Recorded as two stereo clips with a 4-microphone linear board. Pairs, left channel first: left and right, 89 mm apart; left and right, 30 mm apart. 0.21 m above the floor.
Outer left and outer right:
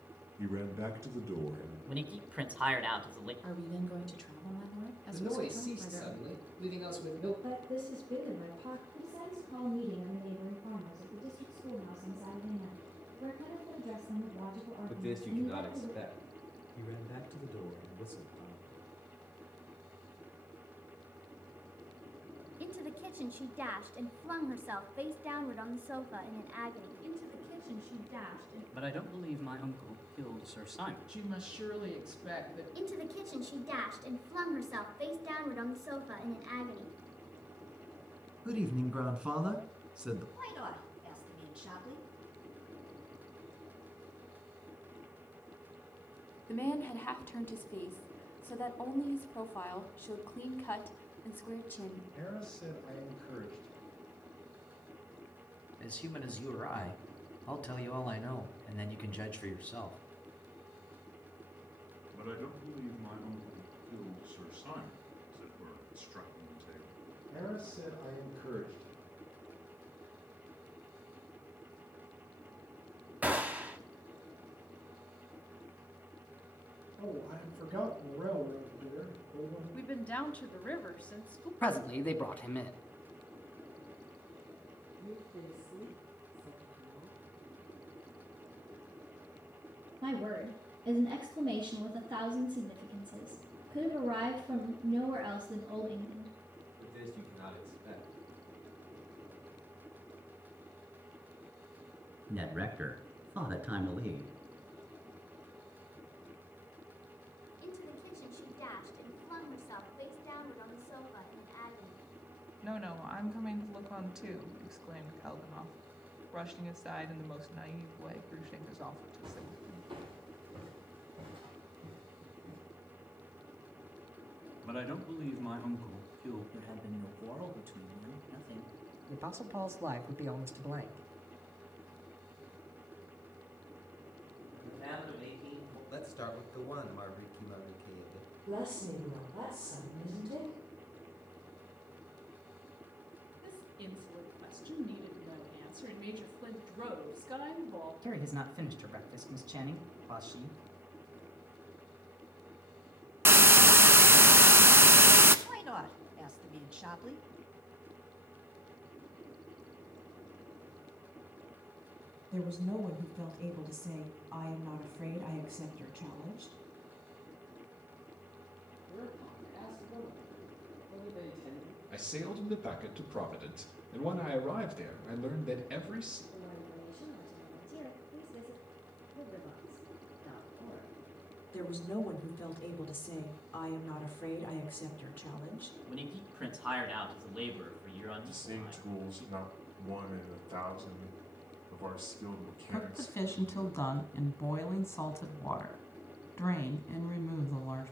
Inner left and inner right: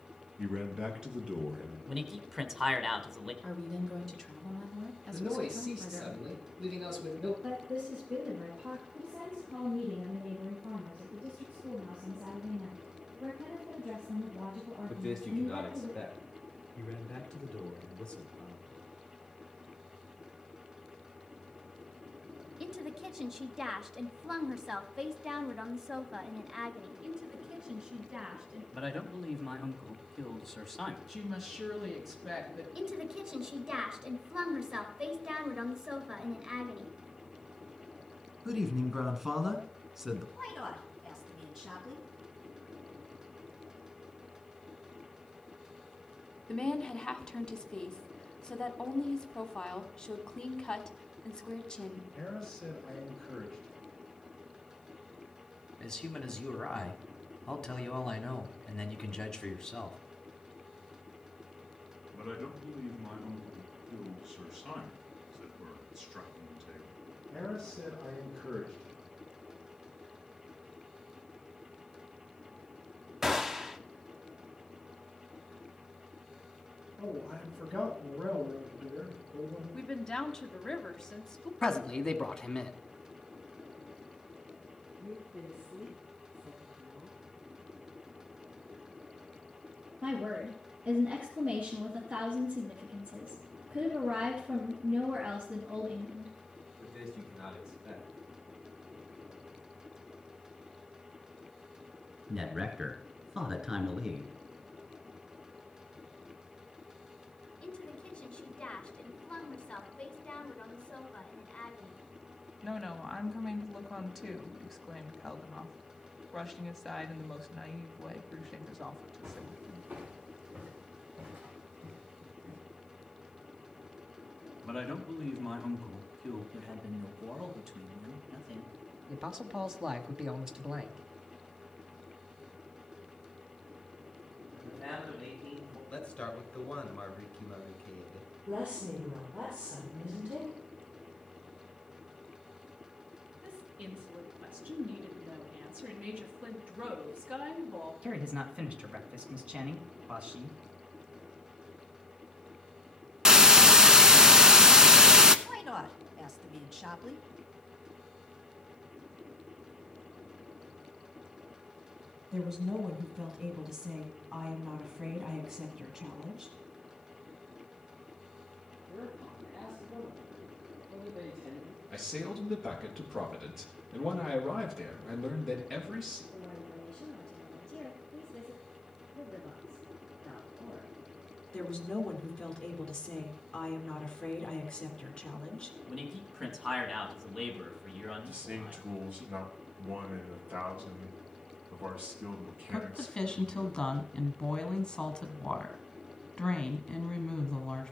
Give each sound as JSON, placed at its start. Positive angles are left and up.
{"t": 0.4, "sound": "a man speaking", "side_deg": -30, "distance_m": 2.5}
{"t": 1.9, "sound": "a man speaking", "side_deg": -15, "distance_m": 1.2}
{"t": 3.4, "sound": "a woman speaking", "side_deg": 5, "distance_m": 2.5}
{"t": 5.1, "sound": "a man speaking", "side_deg": -20, "distance_m": 7.0}
{"t": 7.4, "sound": "a woman speaking", "side_deg": -60, "distance_m": 6.0}
{"t": 8.9, "sound": "a woman speaking", "side_deg": -50, "distance_m": 8.5}
{"t": 14.9, "sound": "a man speaking", "side_deg": 0, "distance_m": 4.0}
{"t": 16.8, "sound": "a man speaking", "side_deg": 25, "distance_m": 3.0}
{"t": 22.6, "sound": "a woman speaking", "side_deg": -20, "distance_m": 1.0}
{"t": 27.0, "sound": "a woman speaking", "side_deg": -35, "distance_m": 2.5}
{"t": 28.7, "sound": "a man speaking", "side_deg": -5, "distance_m": 1.2}
{"t": 31.1, "sound": "a woman speaking", "side_deg": -10, "distance_m": 3.0}
{"t": 32.8, "sound": "a woman speaking", "side_deg": -40, "distance_m": 2.0}
{"t": 38.5, "sound": "a man speaking", "side_deg": -15, "distance_m": 1.9}
{"t": 40.4, "sound": "a woman speaking", "side_deg": -15, "distance_m": 4.5}
{"t": 46.5, "sound": "a woman speaking", "side_deg": 25, "distance_m": 1.2}
{"t": 52.1, "sound": "a man speaking", "side_deg": 10, "distance_m": 3.0}
{"t": 55.8, "sound": "a man speaking", "side_deg": 15, "distance_m": 1.5}
{"t": 62.1, "sound": "a man speaking", "side_deg": -15, "distance_m": 3.0}
{"t": 67.3, "sound": "a man speaking", "side_deg": -20, "distance_m": 5.0}
{"t": 73.2, "sound": "a gunshot", "side_deg": -15, "distance_m": 0.8}
{"t": 77.0, "sound": "a man speaking", "side_deg": -20, "distance_m": 8.0}
{"t": 79.7, "sound": "a woman speaking", "side_deg": 15, "distance_m": 1.2}
{"t": 81.6, "sound": "a man speaking", "side_deg": 20, "distance_m": 1.3}
{"t": 85.0, "sound": "a woman speaking", "side_deg": -35, "distance_m": 4.5}
{"t": 90.0, "sound": "a woman speaking", "side_deg": -60, "distance_m": 2.5}
{"t": 96.8, "sound": "a man speaking", "side_deg": -25, "distance_m": 7.5}
{"t": 102.3, "sound": "a man speaking", "side_deg": -25, "distance_m": 2.5}
{"t": 107.6, "sound": "a woman speaking", "side_deg": 30, "distance_m": 1.9}
{"t": 112.6, "sound": "a woman speaking", "side_deg": -5, "distance_m": 1.1}
{"t": 119.2, "sound": "footsteps", "side_deg": -70, "distance_m": 3.0}
{"t": 124.6, "sound": "a man speaking", "side_deg": -5, "distance_m": 1.6}
{"t": 126.5, "sound": "a man speaking", "side_deg": -25, "distance_m": 2.5}
{"t": 129.1, "sound": "a man speaking", "side_deg": -30, "distance_m": 1.1}
{"t": 134.5, "sound": "a man speaking", "side_deg": -15, "distance_m": 7.5}
{"t": 135.9, "sound": "a man speaking", "side_deg": 35, "distance_m": 2.0}
{"t": 138.5, "sound": "a woman speaking", "side_deg": -70, "distance_m": 5.5}
{"t": 143.4, "sound": "a woman speaking", "side_deg": -60, "distance_m": 3.0}
{"t": 148.0, "sound": "a man speaking", "side_deg": -50, "distance_m": 1.9}
{"t": 153.2, "sound": "a hiss", "side_deg": -25, "distance_m": 0.6}
{"t": 155.4, "sound": "a woman speaking", "side_deg": -15, "distance_m": 1.0}
{"t": 162.3, "sound": "a woman speaking", "side_deg": -20, "distance_m": 1.9}
{"t": 168.9, "sound": "a man speaking", "side_deg": -5, "distance_m": 6.0}
{"t": 171.9, "sound": "a man speaking", "side_deg": -10, "distance_m": 3.5}
{"t": 176.3, "sound": "a woman speaking", "side_deg": 10, "distance_m": 3.5}
{"t": 181.5, "sound": "a woman speaking", "side_deg": 25, "distance_m": 3.5}
{"t": 185.9, "sound": "a man speaking", "side_deg": -15, "distance_m": 3.0}
{"t": 188.2, "sound": "a man speaking", "side_deg": -65, "distance_m": 4.0}
{"t": 192.7, "sound": "a woman speaking", "side_deg": 30, "distance_m": 1.3}